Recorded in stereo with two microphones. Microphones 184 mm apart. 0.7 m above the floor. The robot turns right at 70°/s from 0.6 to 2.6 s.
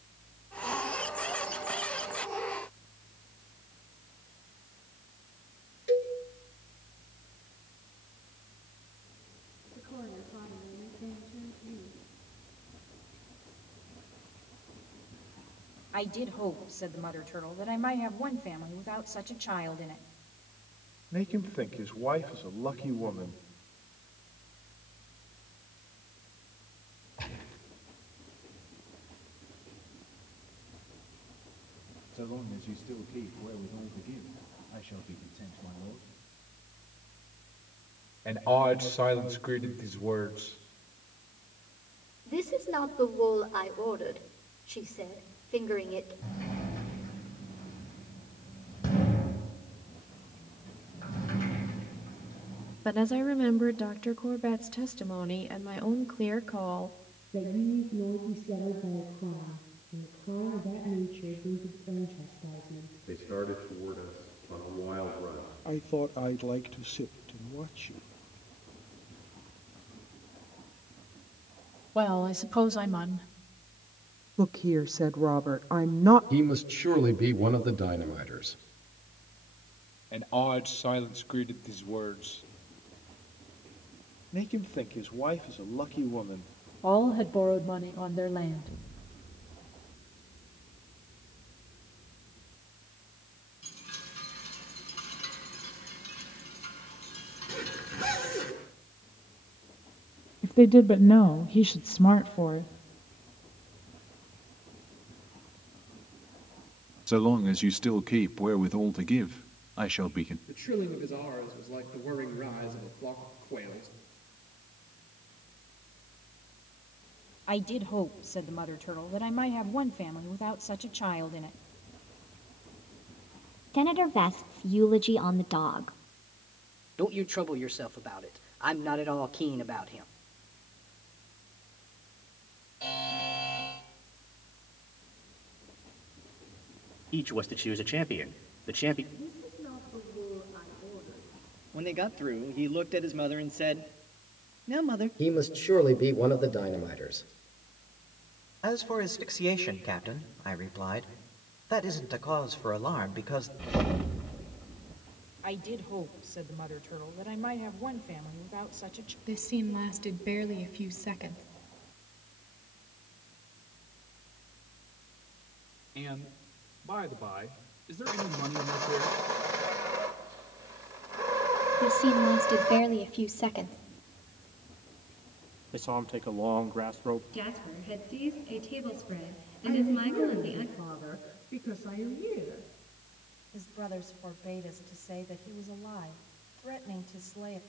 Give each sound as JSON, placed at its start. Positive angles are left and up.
{"t": 5.9, "sound": "a cowbell", "side_deg": 85, "distance_m": 1.9}
{"t": 9.8, "sound": "a woman speaking", "side_deg": 80, "distance_m": 8.0}
{"t": 15.9, "sound": "a woman speaking", "side_deg": 55, "distance_m": 2.0}
{"t": 21.1, "sound": "a man speaking", "side_deg": 10, "distance_m": 3.0}
{"t": 27.2, "sound": "a gunshot", "side_deg": 50, "distance_m": 5.0}
{"t": 32.1, "sound": "a man speaking", "side_deg": 55, "distance_m": 4.0}
{"t": 38.2, "sound": "a man speaking", "side_deg": 15, "distance_m": 2.5}
{"t": 42.3, "sound": "a woman speaking", "side_deg": 45, "distance_m": 2.5}
{"t": 46.2, "sound": "a sliding door", "side_deg": 45, "distance_m": 8.0}
{"t": 52.9, "sound": "a woman speaking", "side_deg": 5, "distance_m": 1.4}
{"t": 57.3, "sound": "a woman speaking", "side_deg": 35, "distance_m": 9.0}
{"t": 63.1, "sound": "a man speaking", "side_deg": 80, "distance_m": 8.0}
{"t": 65.7, "sound": "a man speaking", "side_deg": 35, "distance_m": 0.8}
{"t": 72.0, "sound": "a woman speaking", "side_deg": -5, "distance_m": 1.5}
{"t": 74.4, "sound": "a woman speaking", "side_deg": -20, "distance_m": 0.6}
{"t": 76.3, "sound": "a man speaking", "side_deg": -60, "distance_m": 1.3}
{"t": 80.1, "sound": "a man speaking", "side_deg": 35, "distance_m": 0.9}
{"t": 84.3, "sound": "a man speaking", "side_deg": 40, "distance_m": 1.0}
{"t": 86.8, "sound": "a woman speaking", "side_deg": 25, "distance_m": 1.1}
{"t": 88.5, "sound": "an explosion", "side_deg": 55, "distance_m": 1.1}
{"t": 93.6, "sound": "a chime", "side_deg": 35, "distance_m": 9.5}
{"t": 97.5, "sound": "a zipper", "side_deg": 55, "distance_m": 5.0}
{"t": 100.4, "sound": "a woman speaking", "side_deg": 30, "distance_m": 0.7}
{"t": 107.1, "sound": "a man speaking", "side_deg": -5, "distance_m": 0.6}
{"t": 110.5, "sound": "a man speaking", "side_deg": 50, "distance_m": 9.5}
{"t": 117.5, "sound": "a woman speaking", "side_deg": 35, "distance_m": 0.8}
{"t": 123.7, "sound": "a woman speaking", "side_deg": 30, "distance_m": 0.6}
{"t": 127.0, "sound": "a man speaking", "side_deg": -5, "distance_m": 0.8}
{"t": 132.8, "sound": "a buzzer", "side_deg": 60, "distance_m": 3.0}
{"t": 137.1, "sound": "a man speaking", "side_deg": 10, "distance_m": 1.4}
{"t": 139.1, "sound": "a woman speaking", "side_deg": 65, "distance_m": 6.5}
{"t": 141.7, "sound": "a man speaking", "side_deg": -45, "distance_m": 0.8}
{"t": 145.2, "sound": "a man speaking", "side_deg": 20, "distance_m": 3.0}
{"t": 148.6, "sound": "a man speaking", "side_deg": 25, "distance_m": 2.5}
{"t": 153.6, "sound": "a whoosh", "side_deg": 0, "distance_m": 2.5}
{"t": 155.4, "sound": "a woman speaking", "side_deg": -45, "distance_m": 1.8}
{"t": 159.3, "sound": "a woman speaking", "side_deg": -50, "distance_m": 2.5}
{"t": 165.9, "sound": "a man speaking", "side_deg": -35, "distance_m": 1.6}
{"t": 168.1, "sound": "sawing", "side_deg": -15, "distance_m": 1.7}
{"t": 171.8, "sound": "a woman speaking", "side_deg": 30, "distance_m": 1.6}
{"t": 175.7, "sound": "a man speaking", "side_deg": -30, "distance_m": 0.6}
{"t": 177.3, "sound": "a woman speaking", "side_deg": 40, "distance_m": 9.5}
{"t": 179.7, "sound": "a woman speaking", "side_deg": 85, "distance_m": 5.5}
{"t": 183.5, "sound": "a woman speaking", "side_deg": 40, "distance_m": 4.0}